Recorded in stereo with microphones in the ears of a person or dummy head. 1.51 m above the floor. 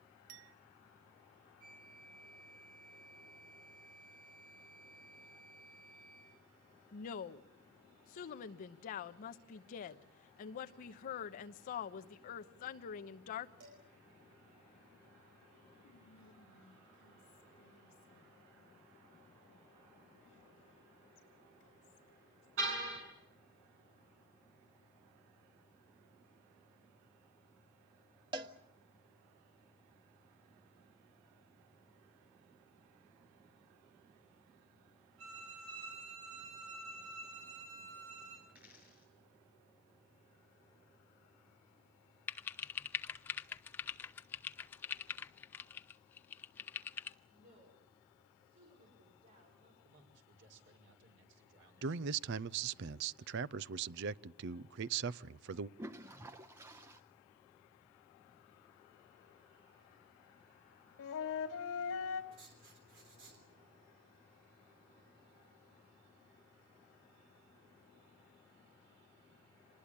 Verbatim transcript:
No. Suleiman bin Daud must be dead, and what we heard and saw was the earth thundering in dark... During this time of suspense, the trappers were subjected to great suffering for the...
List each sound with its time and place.
0.3 s a clink: 45° right (ahead or behind), 0.7 m
1.6 s a flute: 80° right, 2.5 m
6.9 s a woman speaking: 40° left (ahead or behind), 1.1 m
13.6 s dishes clattering: 60° right (ahead or behind), 6 m
15.8 s whispering: 75° left (ahead or behind), 2 m
22.6 s a car horn: 60° right (ahead or behind), 7 m
28.3 s a cowbell: 25° right (ahead or behind), 1.6 m
35.2 s a violin: 65° right (ahead or behind), 10 m
38.5 s a dropped coin: 10° right (ahead or behind), 6 m
42.3 s typing on a keyboard: 15° left (ahead or behind), 0.7 m
47.3 s a woman speaking: 40° right (ahead or behind), 6 m
49.8 s a man speaking: 70° right (ahead or behind), 5 m
51.8 s a man speaking: 65° right (ahead or behind), 0.7 m
55.8 s a toilet flushing: 15° right (ahead or behind), 0.6 m
61.0 s a flute: 75° left (ahead or behind), 2.5 m
62.3 s writing: 50° right (ahead or behind), 3.5 m